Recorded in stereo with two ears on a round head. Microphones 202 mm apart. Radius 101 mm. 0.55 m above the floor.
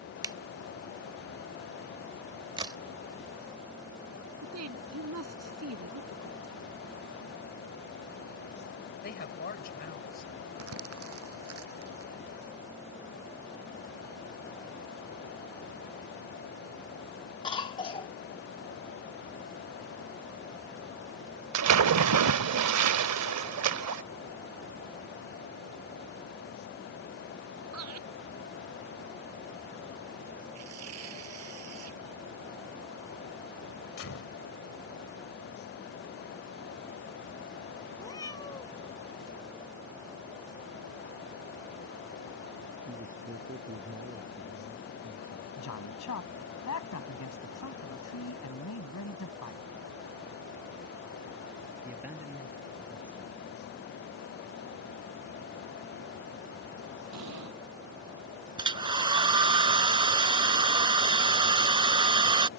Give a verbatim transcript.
Dave, you must see them. They have large mouths. Johnny Chuck backed up against the trunk of a tree and made ready to fight. The abandonment of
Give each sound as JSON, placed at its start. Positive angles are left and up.
{"t": 0.2, "sound": "a finger snap", "side_deg": -15}
{"t": 2.6, "sound": "a crack", "side_deg": -20}
{"t": 4.4, "sound": "a woman speaking", "side_deg": -75}
{"t": 9.0, "sound": "a woman speaking", "side_deg": 45}
{"t": 10.6, "sound": "crumpling", "side_deg": -70}
{"t": 17.4, "sound": "a cough", "side_deg": 20}
{"t": 21.5, "sound": "a splash", "side_deg": -80}
{"t": 27.7, "sound": "laughter", "side_deg": -75}
{"t": 30.6, "sound": "tearing paper", "side_deg": -80}
{"t": 34.0, "sound": "a gunshot", "side_deg": 65}
{"t": 38.0, "sound": "a cat meowing", "side_deg": 20}
{"t": 42.9, "sound": "a man speaking", "side_deg": -35}
{"t": 45.6, "sound": "a man speaking", "side_deg": 75}
{"t": 51.8, "sound": "a man speaking", "side_deg": -10}
{"t": 57.1, "sound": "an explosion", "side_deg": -85}
{"t": 58.6, "sound": "a hair dryer", "side_deg": -20}